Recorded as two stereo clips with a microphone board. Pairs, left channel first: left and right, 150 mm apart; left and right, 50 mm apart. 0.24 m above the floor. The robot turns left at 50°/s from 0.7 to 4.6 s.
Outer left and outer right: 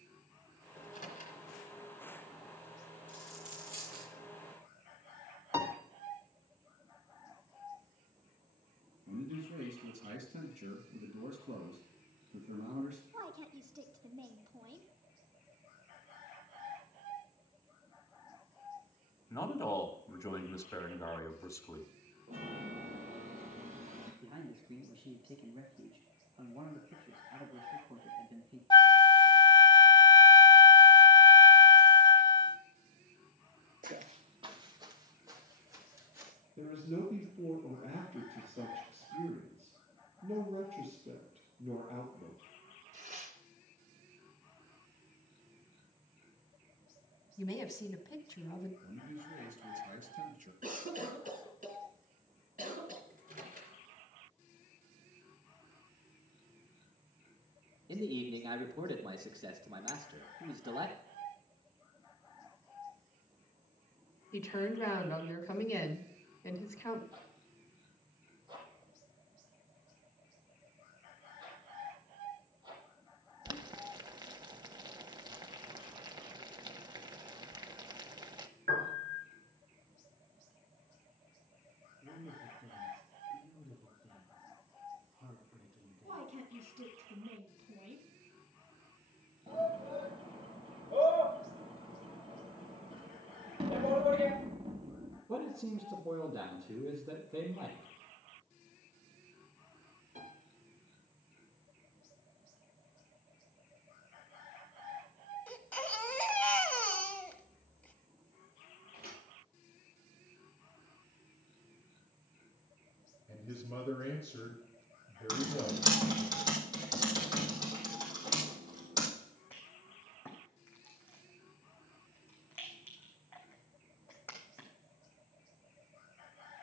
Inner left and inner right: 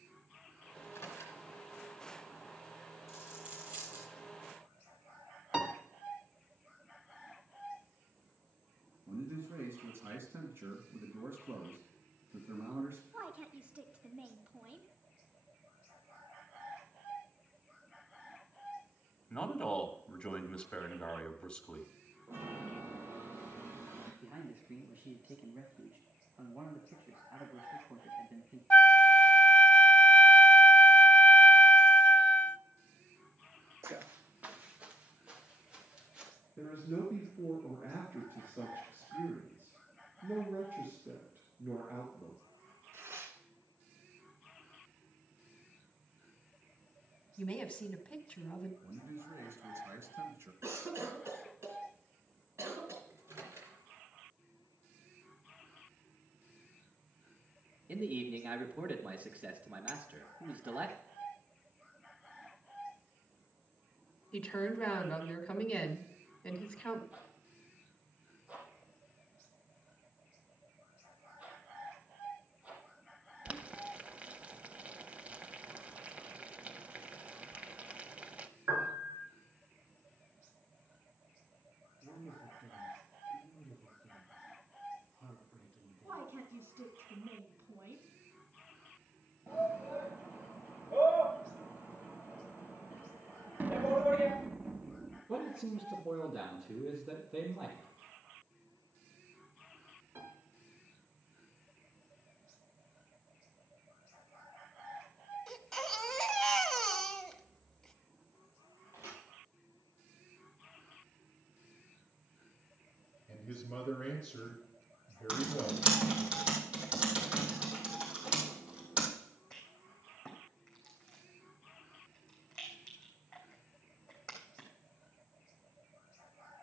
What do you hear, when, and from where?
0.8 s a microwave: 65° left (ahead or behind), 2.5 m; by 1.4 s 60° left (ahead or behind), 2.5 m
3.1 s a dropped coin: 10° right (ahead or behind), 2.5 m; by 4.1 s 55° right (ahead or behind), 2.5 m
5.5 s a piano: 15° right (ahead or behind), 1.5 m
9.1 s a man speaking: 55° right (ahead or behind), 1.8 m
13.1 s a woman speaking: 25° right (ahead or behind), 1.4 m
19.3 s a man speaking: 20° left (ahead or behind), 1.4 m
22.3 s a chime: 55° right (ahead or behind), 2.5 m
24.2 s a man speaking: 40° right (ahead or behind), 1.5 m
28.7 s a flute: 30° left (ahead or behind), 0.5 m
33.8 s footsteps: 65° right (ahead or behind), 0.6 m; by 36.3 s 20° right (ahead or behind), 4 m
36.6 s a man speaking: 45° right (ahead or behind), 3.5 m
42.9 s tearing paper: 65° right (ahead or behind), 2.0 m
47.4 s a woman speaking: 25° left (ahead or behind), 1.7 m
48.8 s a man speaking: 60° right (ahead or behind), 2.5 m
50.6 s a cough: 65° right (ahead or behind), 3.5 m
53.1 s a microwave: 65° right (ahead or behind), 3.5 m
57.9 s a man speaking: 35° right (ahead or behind), 1.2 m
59.9 s a clink: 25° right (ahead or behind), 1.3 m
64.3 s a woman speaking: 20° left (ahead or behind), 1.4 m
67.1 s a zipper: 30° right (ahead or behind), 4 m
73.5 s boiling: 30° right (ahead or behind), 0.6 m
78.7 s a piano: 85° right, 6.5 m
82.0 s a man speaking: 5° right (ahead or behind), 3 m
86.0 s a woman speaking: 50° right (ahead or behind), 3 m
89.5 s a shout: 30° right (ahead or behind), 5 m
93.6 s an explosion: 40° right (ahead or behind), 0.9 m
95.3 s a man speaking: 20° right (ahead or behind), 2.5 m
100.2 s a piano: 55° right (ahead or behind), 3.5 m
105.5 s a baby crying: 10° left (ahead or behind), 1.0 m
108.9 s a thud: 85° right, 6 m
113.3 s a man speaking: 15° left (ahead or behind), 3 m
115.3 s typing on a keyboard: 25° right (ahead or behind), 3 m
119.5 s a rattle: 15° left (ahead or behind), 3 m